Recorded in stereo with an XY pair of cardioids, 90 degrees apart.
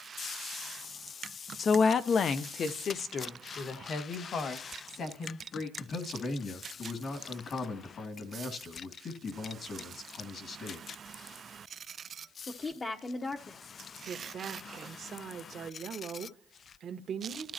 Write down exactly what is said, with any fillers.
So at length his sister, with a heavy heart, set him free. In Pennsylvania, it was not uncommon to find a master with fifty bondservants on his estate. We'll keep back in the darkness. His back and sides are yellow, and beneath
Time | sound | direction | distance
1.6 | a woman speaking | 45° left | 0.5 m
5.8 | a man speaking | 65° left | 2.5 m
12.5 | a woman speaking | 35° left | 1.0 m
14.1 | a woman speaking | 65° right | 1.6 m